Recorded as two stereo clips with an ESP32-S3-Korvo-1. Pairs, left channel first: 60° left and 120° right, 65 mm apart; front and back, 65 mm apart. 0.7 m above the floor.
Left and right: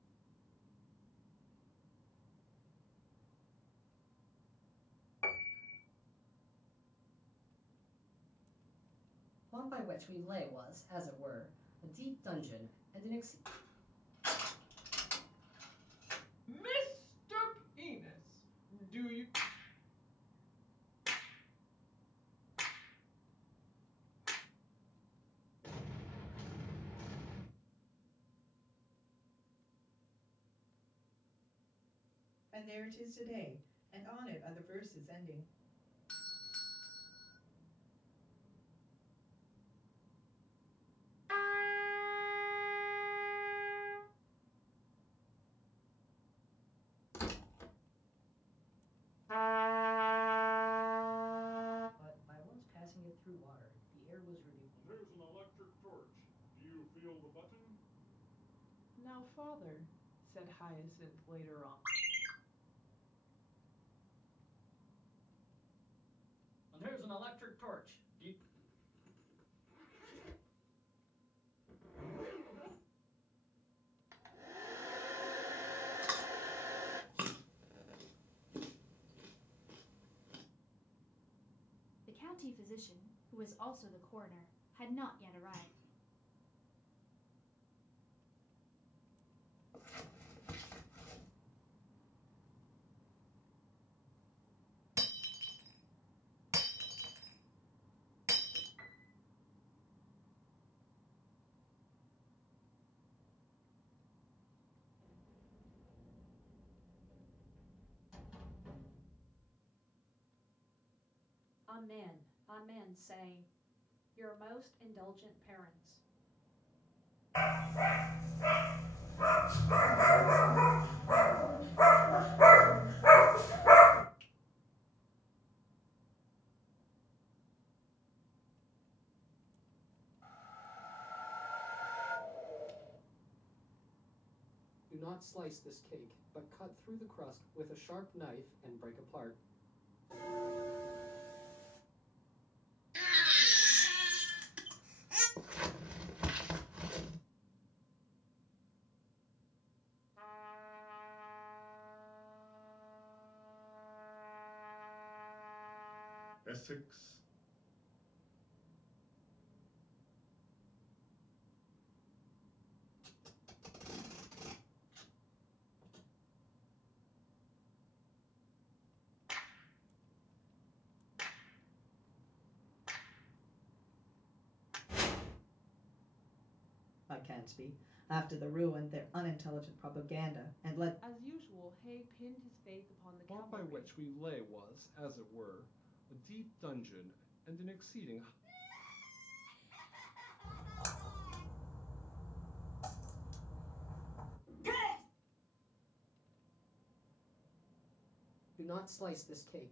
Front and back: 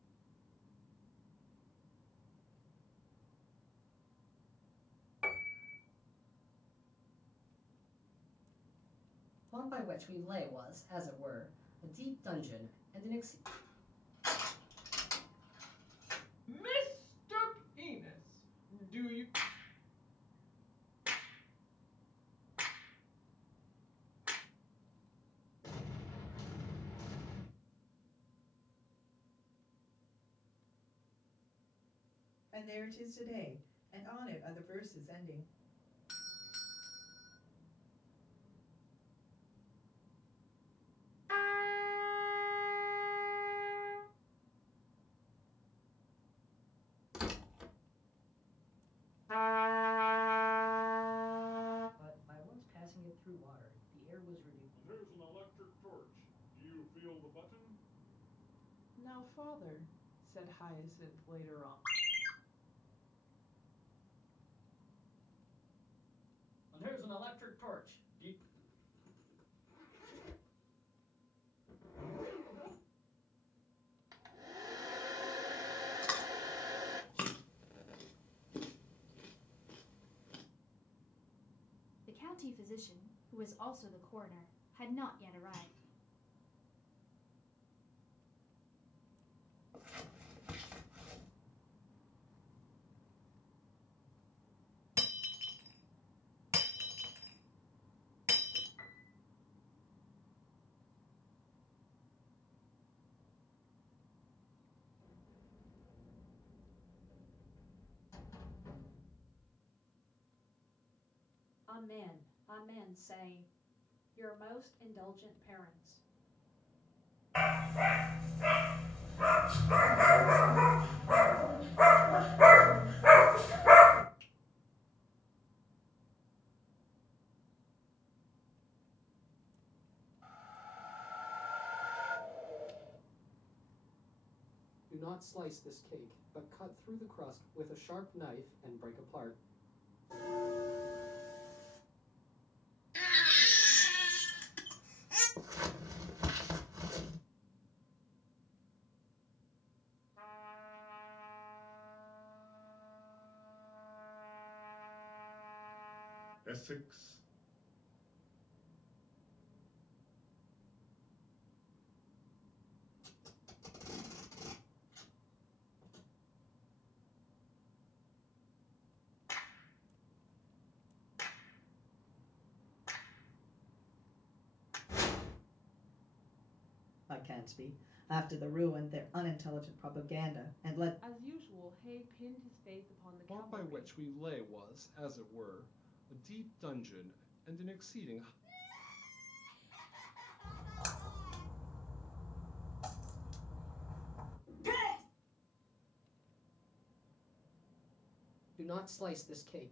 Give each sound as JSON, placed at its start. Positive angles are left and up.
{"t": 5.2, "sound": "a piano", "azimuth_deg": 110, "distance_m": 0.6}
{"t": 9.5, "sound": "a man speaking", "azimuth_deg": -150, "distance_m": 1.4}
{"t": 13.4, "sound": "crushing", "azimuth_deg": 5, "distance_m": 2.0}
{"t": 16.5, "sound": "a shout", "azimuth_deg": 10, "distance_m": 0.6}
{"t": 19.3, "sound": "a crack", "azimuth_deg": 145, "distance_m": 0.9}
{"t": 25.6, "sound": "an explosion", "azimuth_deg": -5, "distance_m": 1.5}
{"t": 32.5, "sound": "a woman speaking", "azimuth_deg": -15, "distance_m": 2.5}
{"t": 36.1, "sound": "a doorbell", "azimuth_deg": 110, "distance_m": 1.0}
{"t": 41.3, "sound": "a trumpet", "azimuth_deg": -45, "distance_m": 1.6}
{"t": 47.1, "sound": "tearing paper", "azimuth_deg": 100, "distance_m": 0.9}
{"t": 49.3, "sound": "a trumpet", "azimuth_deg": 30, "distance_m": 1.3}
{"t": 52.0, "sound": "a man speaking", "azimuth_deg": 125, "distance_m": 1.3}
{"t": 54.7, "sound": "a man speaking", "azimuth_deg": 25, "distance_m": 1.1}
{"t": 59.0, "sound": "a woman speaking", "azimuth_deg": 0, "distance_m": 0.8}
{"t": 61.9, "sound": "a ringtone", "azimuth_deg": -60, "distance_m": 0.7}
{"t": 66.7, "sound": "a man speaking", "azimuth_deg": -20, "distance_m": 2.5}
{"t": 68.4, "sound": "a zipper", "azimuth_deg": -10, "distance_m": 2.5}
{"t": 74.1, "sound": "a hair dryer", "azimuth_deg": -160, "distance_m": 0.5}
{"t": 76.0, "sound": "chewing", "azimuth_deg": -65, "distance_m": 0.6}
{"t": 82.1, "sound": "a woman speaking", "azimuth_deg": 20, "distance_m": 0.8}
{"t": 85.5, "sound": "a clunk", "azimuth_deg": -75, "distance_m": 1.1}
{"t": 89.7, "sound": "scissors", "azimuth_deg": 110, "distance_m": 1.1}
{"t": 95.0, "sound": "breaking glass", "azimuth_deg": -145, "distance_m": 1.1}
{"t": 98.8, "sound": "a piano", "azimuth_deg": -25, "distance_m": 1.7}
{"t": 105.0, "sound": "a sliding door", "azimuth_deg": -35, "distance_m": 2.0}
{"t": 111.7, "sound": "a woman speaking", "azimuth_deg": -25, "distance_m": 1.5}
{"t": 117.3, "sound": "a dog barking", "azimuth_deg": 80, "distance_m": 0.8}
{"t": 124.2, "sound": "a finger snap", "azimuth_deg": -15, "distance_m": 2.5}
{"t": 130.2, "sound": "a whoosh", "azimuth_deg": 110, "distance_m": 0.9}
{"t": 134.9, "sound": "a man speaking", "azimuth_deg": -15, "distance_m": 2.0}
{"t": 140.1, "sound": "a bell", "azimuth_deg": -10, "distance_m": 2.5}
{"t": 142.9, "sound": "a baby crying", "azimuth_deg": -55, "distance_m": 0.6}
{"t": 145.4, "sound": "scissors", "azimuth_deg": 170, "distance_m": 0.6}
{"t": 150.2, "sound": "a trumpet", "azimuth_deg": -25, "distance_m": 0.9}
{"t": 156.4, "sound": "a man speaking", "azimuth_deg": 120, "distance_m": 1.0}
{"t": 163.0, "sound": "tape being pulled", "azimuth_deg": -15, "distance_m": 2.5}
{"t": 169.3, "sound": "a crack", "azimuth_deg": -45, "distance_m": 0.6}
{"t": 174.9, "sound": "a whoosh", "azimuth_deg": -25, "distance_m": 2.5}
{"t": 177.1, "sound": "a woman speaking", "azimuth_deg": -170, "distance_m": 0.6}
{"t": 181.0, "sound": "a woman speaking", "azimuth_deg": 130, "distance_m": 0.6}
{"t": 183.3, "sound": "a man speaking", "azimuth_deg": 75, "distance_m": 0.5}
{"t": 188.4, "sound": "crying", "azimuth_deg": 5, "distance_m": 1.6}
{"t": 190.4, "sound": "a splash", "azimuth_deg": 100, "distance_m": 1.0}
{"t": 194.5, "sound": "a shout", "azimuth_deg": 5, "distance_m": 1.9}
{"t": 198.6, "sound": "a man speaking", "azimuth_deg": 75, "distance_m": 0.8}